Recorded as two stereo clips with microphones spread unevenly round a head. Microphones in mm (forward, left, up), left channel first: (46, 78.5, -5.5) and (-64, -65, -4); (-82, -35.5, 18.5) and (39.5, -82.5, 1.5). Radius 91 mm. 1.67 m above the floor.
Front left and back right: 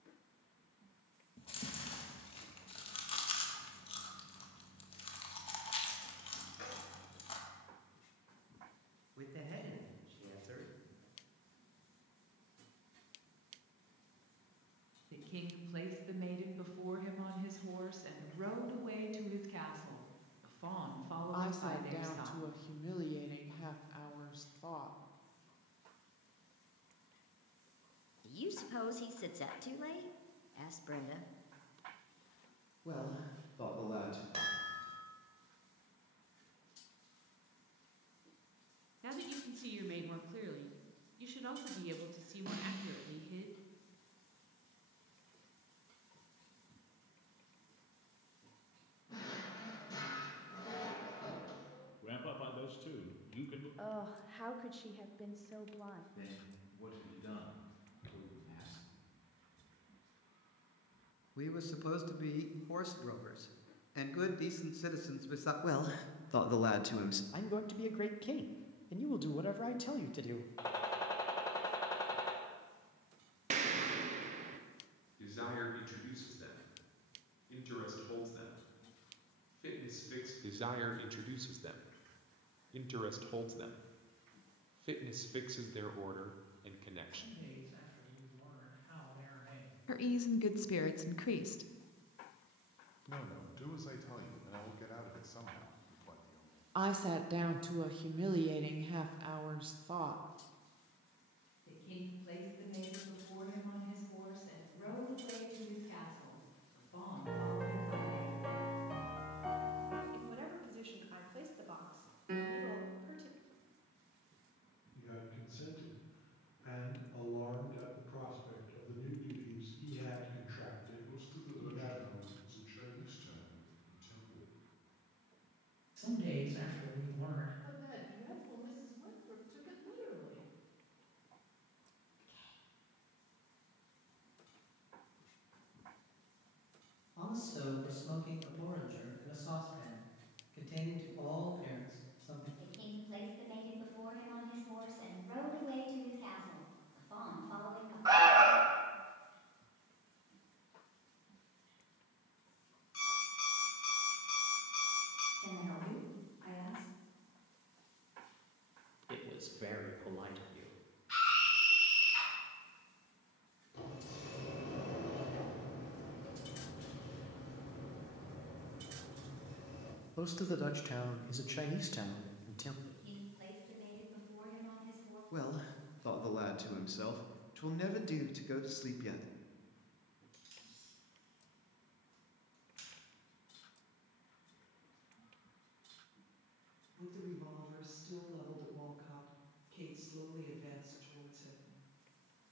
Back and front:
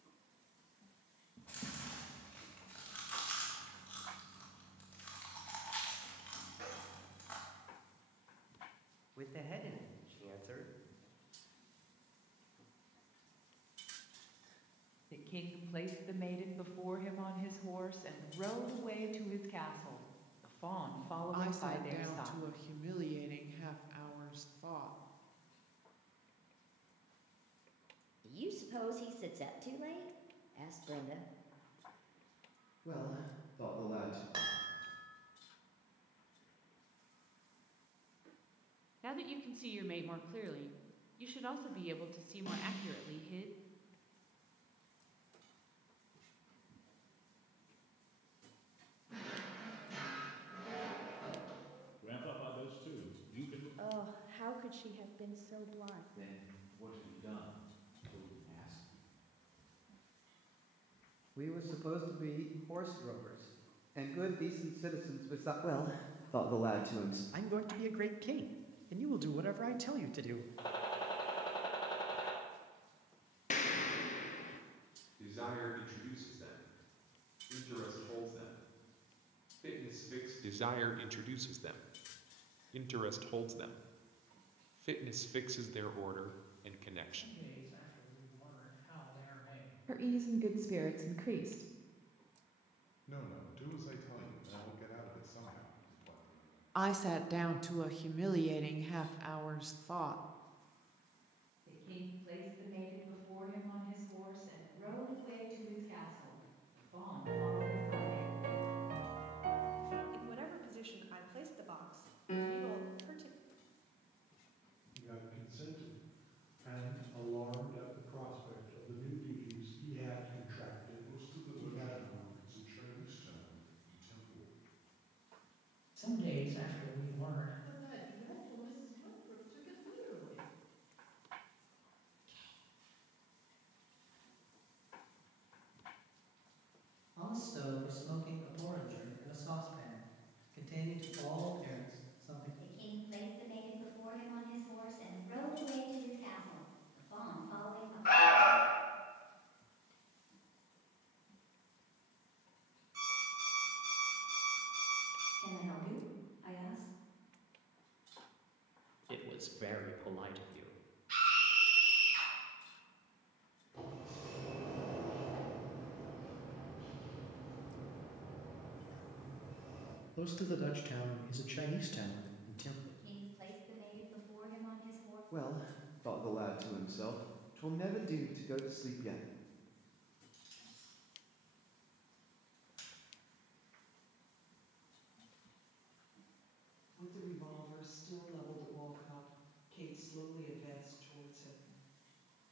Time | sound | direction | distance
1.4 | chewing | 95° left | 1.0 m
6.6 | keys jangling | 25° left | 3 m
9.2 | a man speaking | 95° right | 1.5 m
15.1 | a woman speaking | 125° right | 1.4 m
21.3 | a woman speaking | 15° right | 0.8 m
28.2 | a woman speaking | 35° left | 0.7 m
32.9 | a man speaking | 115° left | 1.4 m
34.3 | a chime | 75° right | 2.5 m
39.0 | a woman speaking | 105° right | 1.0 m
42.5 | a snare drum | 170° right | 1.3 m
49.1 | a drawer | 90° left | 1.0 m
52.0 | a man speaking | 105° left | 0.8 m
53.8 | a woman speaking | 40° right | 0.8 m
56.1 | a man speaking | 55° left | 1.6 m
58.0 | footsteps | 100° left | 1.7 m
61.4 | a man speaking | 60° left | 0.9 m
65.6 | a man speaking | 80° left | 0.6 m
67.3 | a man speaking | 10° right | 0.6 m
70.6 | a gunshot | 120° left | 0.9 m
73.5 | an explosion | straight behind | 0.7 m
75.2 | a man speaking | 65° left | 3 m
80.4 | a man speaking | 65° right | 0.8 m
87.1 | a man speaking | 150° right | 4 m
89.9 | a woman speaking | 55° left | 0.7 m
93.1 | a man speaking | 120° left | 1.1 m
96.8 | a woman speaking | 125° right | 0.6 m
101.7 | a woman speaking | 25° left | 3 m
107.2 | a piano | 40° right | 1.4 m
110.1 | a woman speaking | 65° right | 1.5 m
112.3 | a piano | 170° right | 2 m
115.0 | a man speaking | 70° left | 2 m
121.0 | a man speaking | 25° left | 4 m
126.0 | a man speaking | 160° right | 5 m
127.6 | a woman speaking | 155° left | 5 m
132.3 | whispering | 25° right | 0.8 m
137.2 | a man speaking | straight ahead | 2.5 m
142.6 | a woman speaking | 165° left | 4 m
148.1 | an alarm | 160° left | 1.2 m
152.9 | an alarm clock | 55° left | 3 m
155.4 | a woman speaking | 170° right | 4 m
159.1 | a man speaking | 65° right | 1.3 m
161.1 | a scream | 40° right | 3 m
163.7 | a sliding door | 75° left | 2 m
170.2 | a man speaking | 125° left | 1.0 m
172.8 | a woman speaking | 90° right | 3 m
175.3 | a man speaking | 80° left | 1.0 m
180.3 | tape being pulled | 145° right | 4 m
186.9 | a woman speaking | 160° right | 3 m